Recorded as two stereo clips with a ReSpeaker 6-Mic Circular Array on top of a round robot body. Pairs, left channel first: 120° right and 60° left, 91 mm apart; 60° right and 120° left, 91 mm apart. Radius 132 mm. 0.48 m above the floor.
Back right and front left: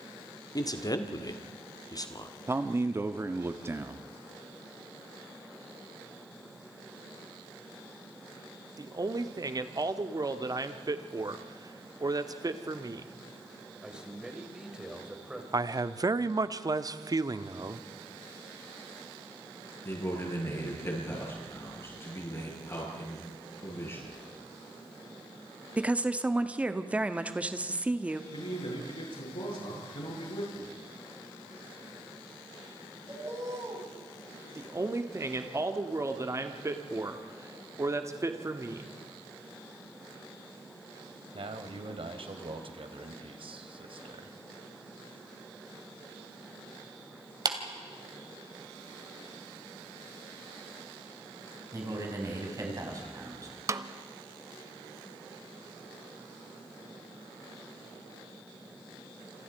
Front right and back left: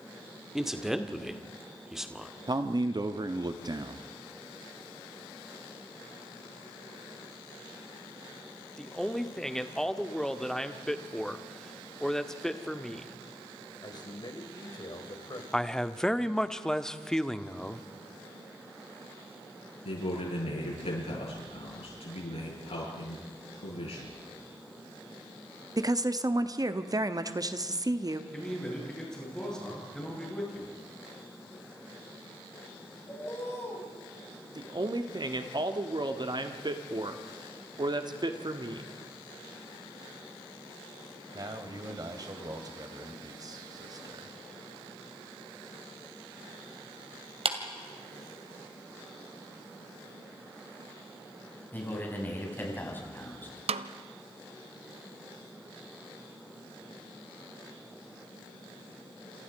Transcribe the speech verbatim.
Incidentally, he smiled. Tom leaned over and looked down. The only thing in all the world that I am fit for, or that's fit for me, I see many details that I have very much less feeling of. He voted an aid of ten thousand pounds to be made out in provision. Because there's someone here who very much wishes to see you. You mean that if you get some clothes on, he'll be with you. The only thing in all the world that I am fit for, or that's fit for me. Now you and I shall dwell together in peace, sister. He voted an aid of ten thousand pounds.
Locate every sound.
0.6 s a man speaking: 155° right, 2.0 m
2.5 s a man speaking: 110° left, 1.1 m
8.8 s a man speaking: 25° left, 1.5 m
13.8 s a man speaking: 20° right, 4 m
15.5 s a man speaking: 25° left, 1.1 m
19.9 s a man speaking: 55° right, 9.5 m
25.8 s a woman speaking: 130° left, 1.4 m
28.3 s a man speaking: 145° right, 9.5 m
33.1 s a bird: straight ahead, 4.5 m
34.5 s a man speaking: 110° left, 1.7 m
41.3 s a man speaking: 75° left, 3 m
47.5 s a clap: 105° left, 2.5 m
51.7 s a man speaking: 10° left, 4.5 m
53.7 s a snare drum: 120° left, 0.6 m